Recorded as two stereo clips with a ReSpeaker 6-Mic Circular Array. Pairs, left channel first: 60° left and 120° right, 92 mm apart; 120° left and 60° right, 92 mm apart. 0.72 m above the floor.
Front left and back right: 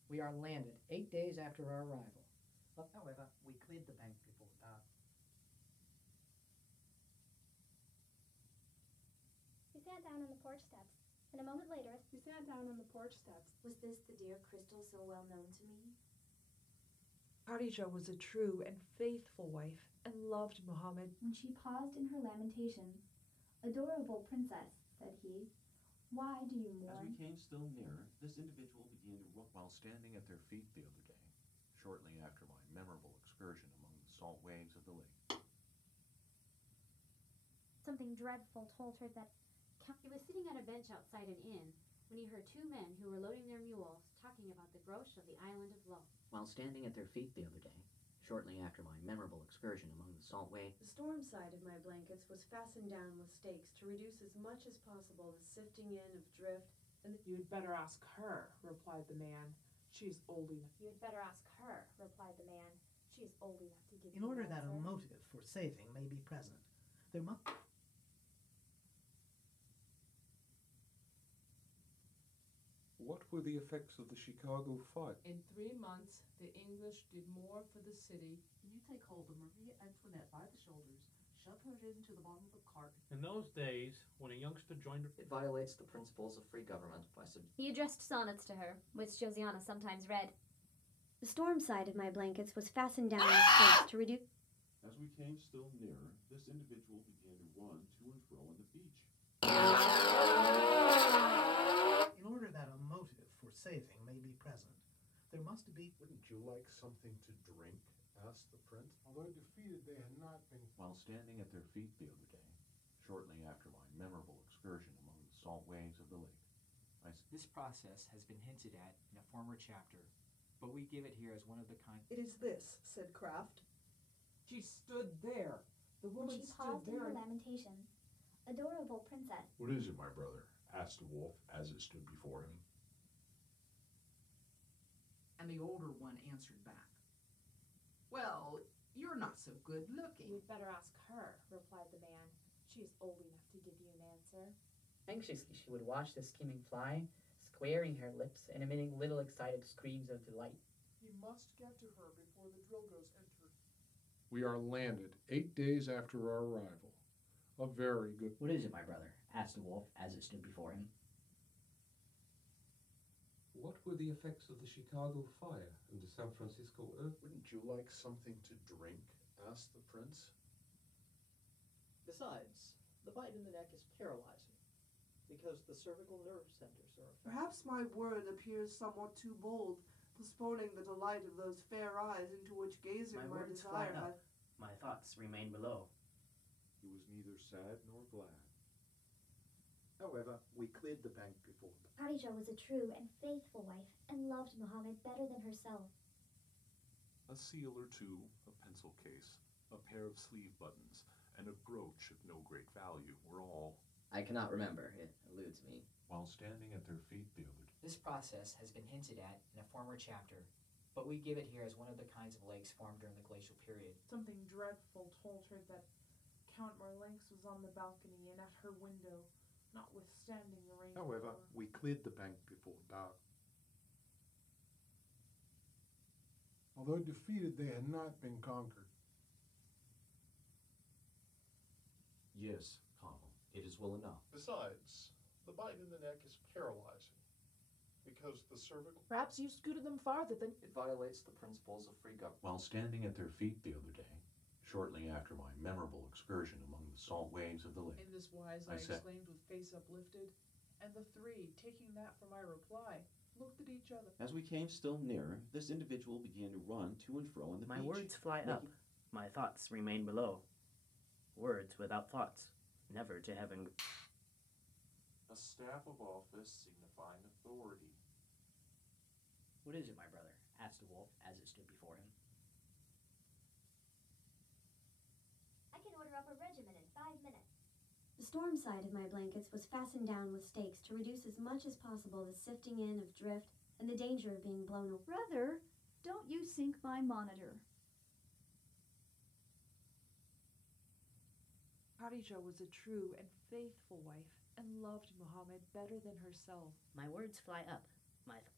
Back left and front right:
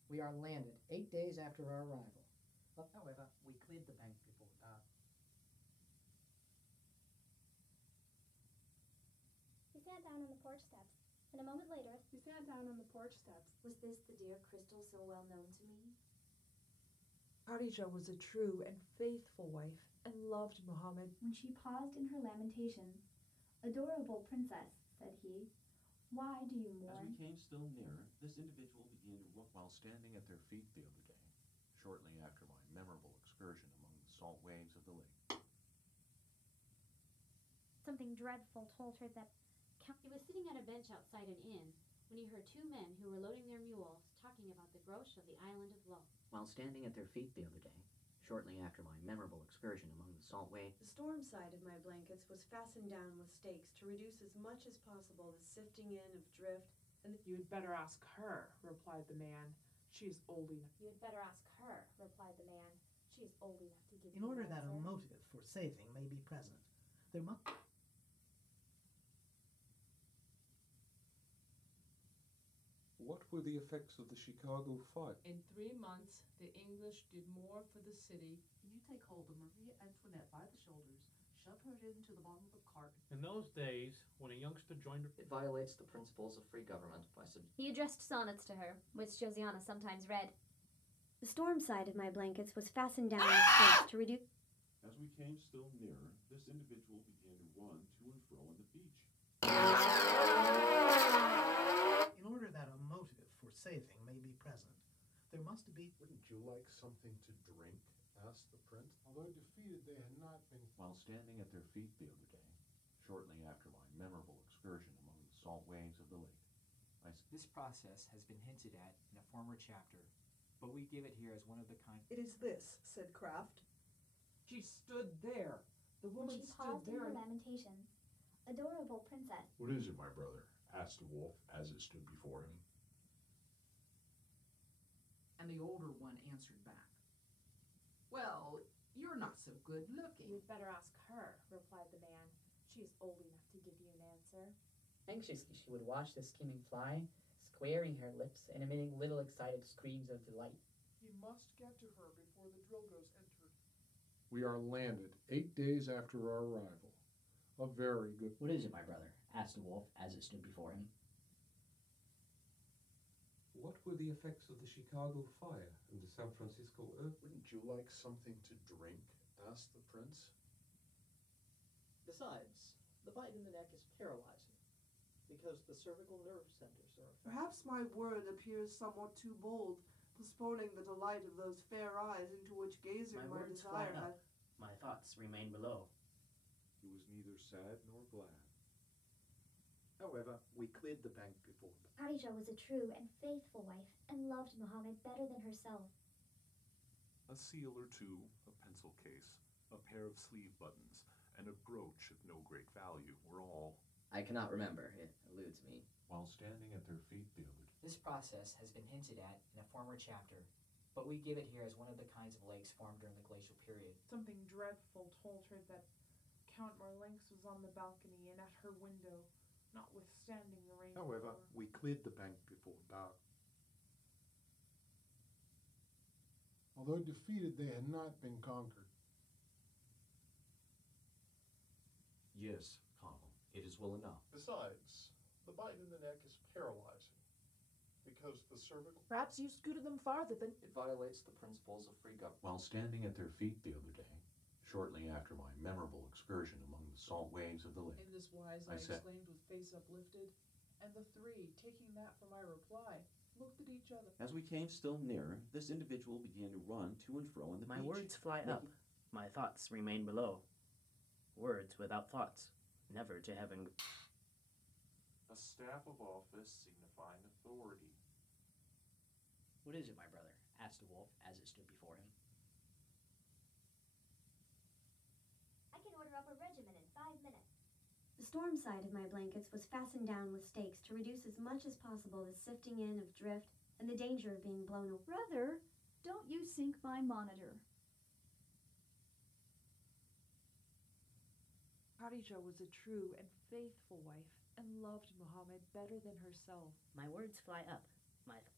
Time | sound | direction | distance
0.1 | a man speaking | 60° right | 0.9 m
2.9 | a man speaking | 80° right | 2.5 m
9.7 | a woman speaking | 40° right | 1.9 m
12.1 | a woman speaking | 100° right | 1.9 m
13.6 | a woman speaking | 100° right | 2.5 m
17.5 | a woman speaking | 135° left | 0.7 m
21.2 | a woman speaking | 155° right | 1.7 m
26.9 | a man speaking | 85° right | 2.5 m
29.5 | a man speaking | 85° right | 0.7 m
35.3 | tapping | 115° right | 2 m
37.8 | a woman speaking | 125° right | 0.5 m
40.0 | a woman speaking | 70° right | 1.7 m
46.3 | a man speaking | 15° left | 0.9 m
50.8 | a woman speaking | 150° right | 1.8 m
57.2 | a woman speaking | 140° right | 1.2 m
60.8 | a woman speaking | 70° right | 1.9 m
64.1 | a man speaking | 30° right | 0.7 m
67.5 | tapping | straight ahead | 1.4 m
73.0 | a man speaking | 75° right | 0.7 m
75.2 | a woman speaking | 15° left | 1.3 m
78.6 | a woman speaking | 150° right | 2.5 m
83.1 | a man speaking | 90° left | 0.8 m
85.2 | a man speaking | straight ahead | 1.2 m
87.6 | a woman speaking | 90° right | 0.6 m
91.2 | a woman speaking | 175° left | 0.5 m
93.2 | a scream | 65° left | 1.4 m
94.8 | a man speaking | 120° right | 1.8 m
99.4 | a zipper | 65° left | 0.7 m
102.2 | a man speaking | 160° right | 1.3 m
106.0 | a man speaking | 75° right | 2 m
109.0 | a man speaking | 70° right | 2.5 m
110.8 | a man speaking | 90° right | 0.8 m
117.3 | a man speaking | 175° left | 1.1 m
122.1 | a woman speaking | 130° right | 2.0 m
124.5 | a woman speaking | 130° right | 1.1 m
126.2 | a woman speaking | 105° right | 3 m
129.6 | a man speaking | 90° right | 3 m
135.4 | a woman speaking | 40° right | 1.5 m
140.2 | a woman speaking | 115° right | 1.3 m
145.1 | a man speaking | 45° right | 2.5 m
151.0 | a woman speaking | 170° right | 1.0 m
154.3 | a man speaking | 35° right | 0.7 m
158.4 | a man speaking | 70° right | 1.0 m
163.5 | a man speaking | 110° right | 2.5 m
167.2 | a man speaking | 95° right | 2.5 m
172.1 | a man speaking | 100° right | 1.9 m
177.2 | a woman speaking | 95° right | 1.6 m
183.1 | a man speaking | 75° right | 1.6 m
186.8 | a man speaking | 100° right | 1.2 m
190.0 | a man speaking | 160° right | 2 m
192.0 | a woman speaking | 135° right | 2.5 m
197.3 | a man speaking | 75° left | 0.6 m
204.1 | a man speaking | 105° right | 1.3 m
206.1 | a man speaking | 25° right | 1.7 m
207.8 | a man speaking | 95° right | 3 m
214.1 | a woman speaking | 50° left | 1.0 m
220.9 | a man speaking | 115° left | 0.6 m
226.8 | a man speaking | 70° right | 0.9 m
232.3 | a man speaking | 145° right | 1.9 m
234.3 | a man speaking | 95° right | 3 m
239.1 | a woman speaking | 95° right | 0.8 m
240.6 | a man speaking | 80° right | 1.6 m
242.4 | a man speaking | 85° right | 1.5 m
248.0 | a woman speaking | 35° right | 1.9 m
254.2 | a man speaking | 110° right | 0.7 m
257.7 | a man speaking | 85° right | 0.5 m
263.8 | a finger snap | 40° right | 1.5 m
265.3 | a man speaking | 125° right | 1.9 m
269.6 | a man speaking | 165° right | 0.7 m
275.7 | a woman speaking | 120° right | 2 m
278.2 | a woman speaking | 45° left | 1.2 m
285.1 | a woman speaking | 70° right | 0.5 m
292.0 | a woman speaking | 175° left | 0.6 m
296.9 | a man speaking | 40° right | 0.6 m